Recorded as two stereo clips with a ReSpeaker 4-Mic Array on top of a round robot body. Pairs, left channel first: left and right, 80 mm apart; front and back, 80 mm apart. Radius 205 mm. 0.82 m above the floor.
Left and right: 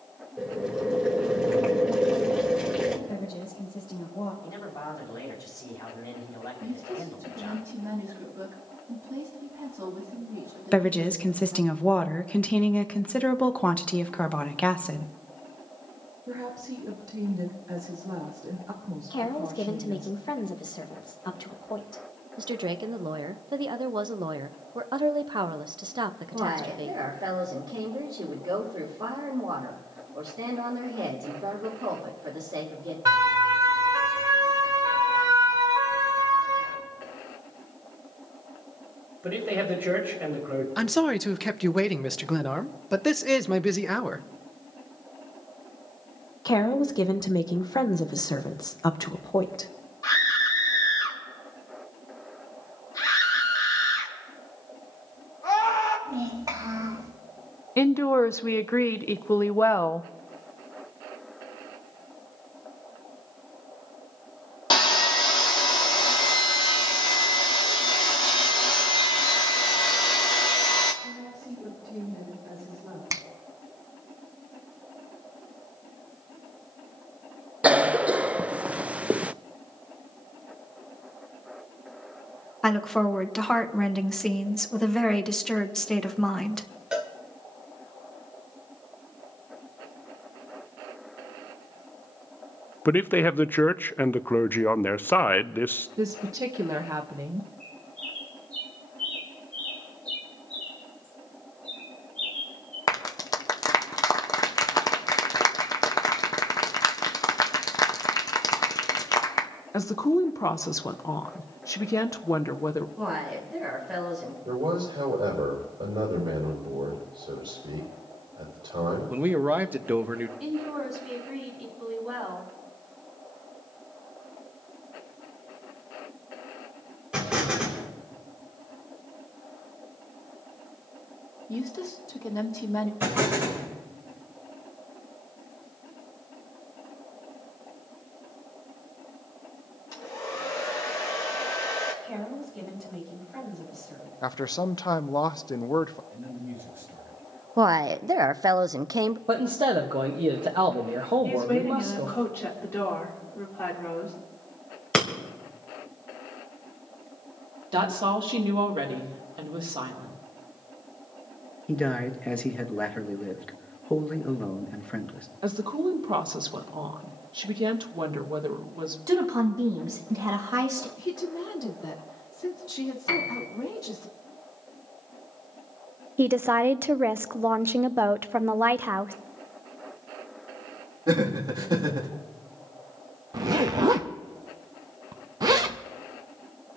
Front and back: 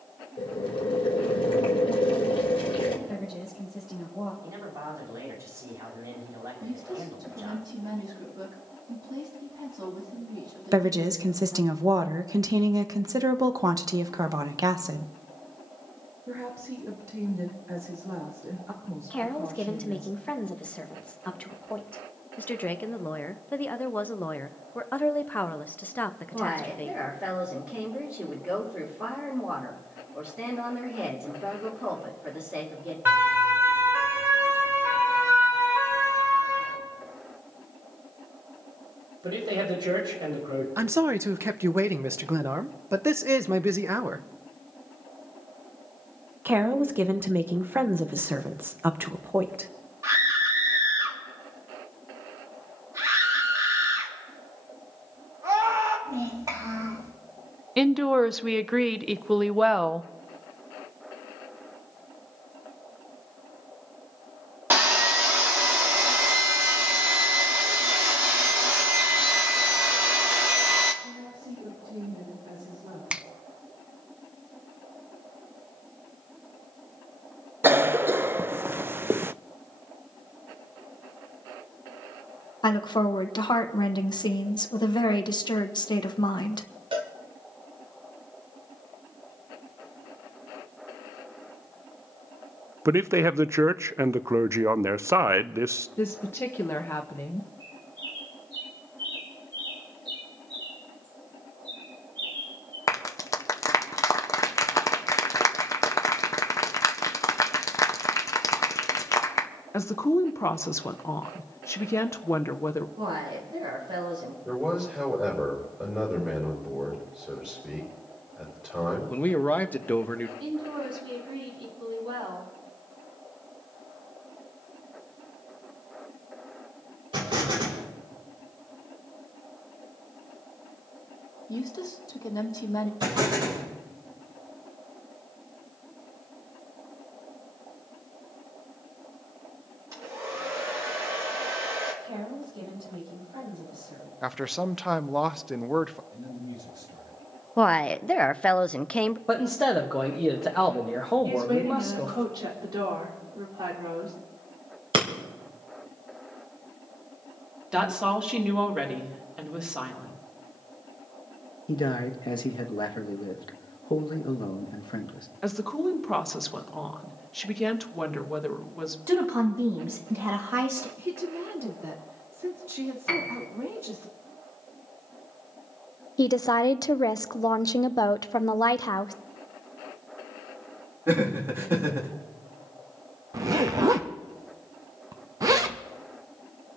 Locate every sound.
0.4 s boiling: 10° right, 1.2 m
3.1 s a woman speaking: 95° left, 2.5 m
4.4 s a man speaking: 130° left, 7.5 m
6.6 s a woman speaking: 155° right, 8 m
10.7 s a woman speaking: 160° left, 1.1 m
16.3 s a woman speaking: 130° right, 2.5 m
19.1 s a woman speaking: 70° left, 1.5 m
22.4 s a woman speaking: 70° right, 0.7 m
26.3 s a woman speaking: 105° right, 3 m
33.0 s a siren: 120° right, 2.5 m; by 36.8 s 135° right, 4.5 m
39.2 s a man speaking: 160° right, 5 m
40.8 s a man speaking: 175° left, 0.8 m
46.5 s a woman speaking: 120° left, 0.9 m
50.0 s a scream: 130° left, 3 m
56.1 s a child speaking: 135° right, 4 m
57.8 s a woman speaking: 95° left, 0.8 m
64.7 s sawing: 115° left, 0.6 m
71.0 s a woman speaking: straight behind, 8.5 m
73.1 s a finger snap: 110° right, 0.8 m
77.6 s a cough: 150° right, 0.5 m
82.6 s a woman speaking: 5° left, 1.1 m
86.9 s a cowbell: 170° right, 1.2 m
92.8 s a man speaking: 145° left, 0.6 m
96.0 s a woman speaking: 55° right, 1.1 m
97.6 s a bird: 165° left, 7 m
102.9 s a clap: 50° left, 0.9 m
109.7 s a woman speaking: 50° left, 0.8 m
113.0 s a woman speaking: straight behind, 7 m
114.5 s a man speaking: 100° right, 5 m
119.1 s a man speaking: 50° right, 1.0 m
120.4 s a woman speaking: 175° right, 8.5 m
127.1 s an explosion: 170° right, 4.5 m
131.5 s a woman speaking: 45° left, 1.9 m
133.0 s an explosion: 155° right, 7.5 m
139.9 s a hair dryer: 130° left, 3.5 m
142.0 s a woman speaking: 175° left, 6.5 m
144.2 s a man speaking: 95° left, 0.6 m
146.1 s a man speaking: 155° right, 6 m
147.6 s a woman speaking: 75° right, 0.6 m
149.3 s a man speaking: 85° right, 1.0 m
151.2 s a woman speaking: 145° left, 4 m
154.9 s breaking glass: 170° left, 1.6 m
157.7 s a woman speaking: 100° right, 2 m
161.7 s a man speaking: 15° left, 1.5 m
165.4 s a woman speaking: 90° right, 1.3 m
169.1 s a woman speaking: 125° right, 1.6 m
171.0 s a woman speaking: 125° left, 2.5 m
173.1 s a piano: 75° left, 2 m
176.2 s a woman speaking: 35° right, 0.7 m
181.1 s laughter: 120° right, 2 m
183.3 s a zipper: 130° right, 0.5 m